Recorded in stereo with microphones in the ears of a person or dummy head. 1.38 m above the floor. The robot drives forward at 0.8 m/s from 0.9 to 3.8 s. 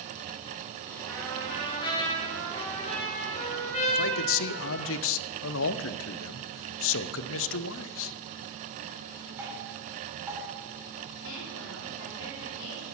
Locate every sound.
1.1 s a trumpet: 25° left (ahead or behind), 4.5 m; by 4.9 s 40° left (ahead or behind), 3 m
3.9 s a man speaking: 70° left (ahead or behind), 0.6 m
9.4 s dripping: 10° right (ahead or behind), 4 m
11.2 s a woman speaking: 75° left (ahead or behind), 3 m